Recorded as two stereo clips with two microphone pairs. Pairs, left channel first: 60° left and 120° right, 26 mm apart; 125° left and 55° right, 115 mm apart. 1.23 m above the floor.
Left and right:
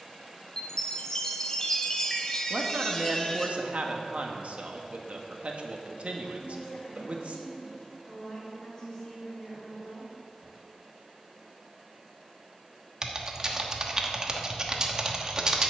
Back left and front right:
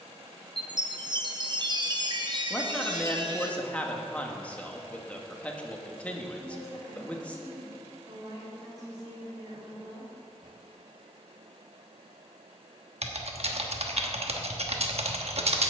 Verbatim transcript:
Let not a man force a habit upon himself with the perpetual continuance, but with s-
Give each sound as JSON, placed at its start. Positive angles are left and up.
{"t": 0.6, "sound": "a chime", "azimuth_deg": -5, "distance_m": 1.0}
{"t": 2.5, "sound": "a man speaking", "azimuth_deg": -155, "distance_m": 1.4}
{"t": 6.4, "sound": "a woman speaking", "azimuth_deg": 5, "distance_m": 4.0}
{"t": 13.0, "sound": "typing on a keyboard", "azimuth_deg": -65, "distance_m": 1.1}